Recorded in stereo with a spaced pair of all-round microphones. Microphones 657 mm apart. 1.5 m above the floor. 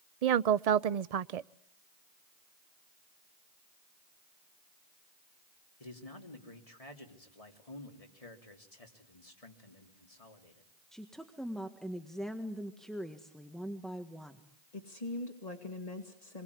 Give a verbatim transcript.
The uncle felt in his pocket. It is not in the great tragedies of life only that character is tested and strengthened and consolidated. She took them up and examined them curiously, one by one. It seemed like an immense cemetery.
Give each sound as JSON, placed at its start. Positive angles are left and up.
{"t": 0.2, "sound": "a woman speaking", "side_deg": -70, "distance_m": 0.6}
{"t": 5.8, "sound": "a man speaking", "side_deg": 60, "distance_m": 3.0}
{"t": 10.9, "sound": "a woman speaking", "side_deg": 0, "distance_m": 1.6}
{"t": 14.7, "sound": "a woman speaking", "side_deg": 75, "distance_m": 2.5}